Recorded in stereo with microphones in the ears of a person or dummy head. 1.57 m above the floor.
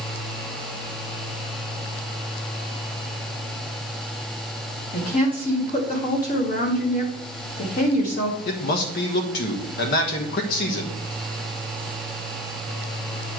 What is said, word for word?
I can't see you put the halter around your neck and hang yourself. It must be looked to, and that in quick season.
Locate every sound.
4.9 s a woman speaking: 50° left (ahead or behind), 1.8 m
8.4 s a man speaking: 60° left (ahead or behind), 1.3 m